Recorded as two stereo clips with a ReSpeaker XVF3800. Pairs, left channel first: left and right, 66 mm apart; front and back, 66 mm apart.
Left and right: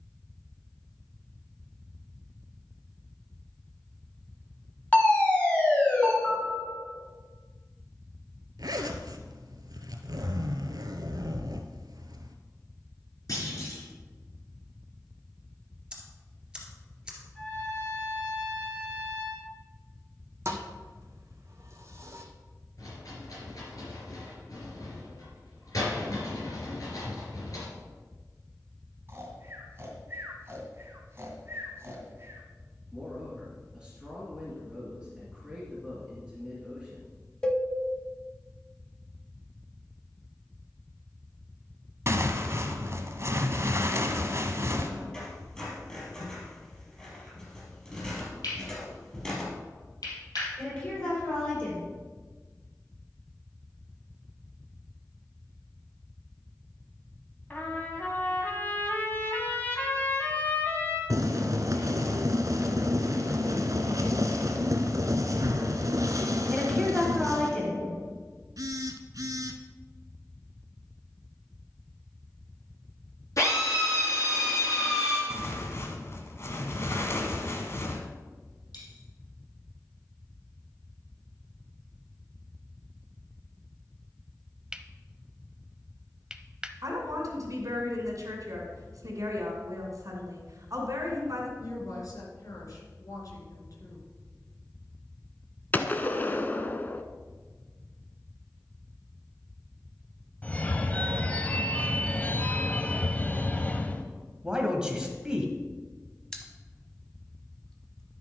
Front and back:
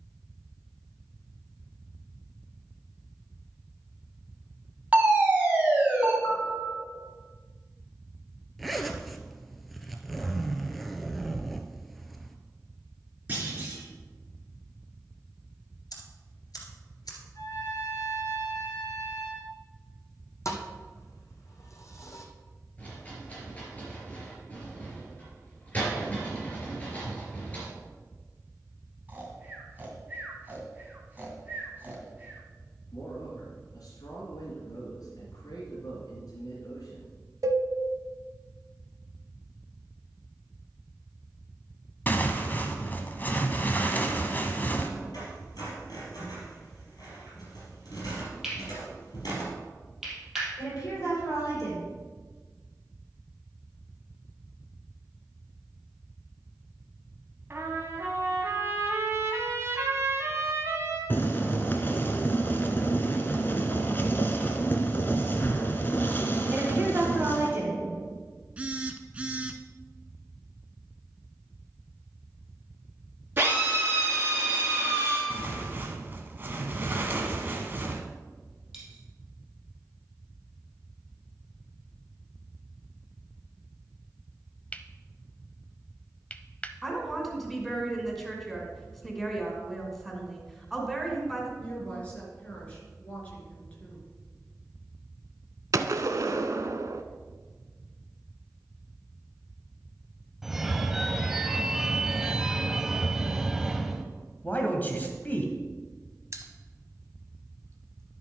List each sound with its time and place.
4.9 s a fire alarm: 135° left, 2.5 m
6.2 s a piano: 30° left, 3 m
8.6 s a zipper: 90° right, 0.9 m
13.3 s a clunk: 115° left, 3.5 m
15.9 s ticking: 10° right, 2.5 m
17.4 s a trumpet: 20° left, 3 m
20.4 s a thud: 40° right, 1.4 m
22.8 s a rattle: 65° left, 4 m
29.1 s snoring: 125° right, 2.5 m
32.9 s a man speaking: 5° left, 2.5 m
37.4 s a cowbell: 165° left, 0.7 m
42.1 s tearing paper: 55° right, 0.9 m
45.1 s a squeak: 15° left, 4 m
48.4 s cutlery clinking: 95° left, 4 m
50.6 s a woman speaking: 25° left, 5 m
57.5 s a trumpet: 145° left, 1.7 m
61.1 s boiling: 60° right, 1.0 m
66.5 s a woman speaking: 165° left, 1.5 m
68.6 s a phone buzzing: 110° right, 0.7 m
73.4 s a drill: 125° left, 3.5 m
75.3 s tearing paper: 130° left, 1.2 m
78.7 s a dropped coin: 95° left, 3.5 m
84.7 s cutlery clinking: 30° right, 0.5 m
86.8 s a woman speaking: 85° right, 2.5 m
91.6 s a woman speaking: 65° left, 3.5 m
95.7 s a gunshot: 150° left, 0.6 m
100.4 s a phone ringing: 105° left, 0.5 m
104.4 s a man speaking: 25° right, 1.4 m
106.3 s a pop: 170° left, 1.0 m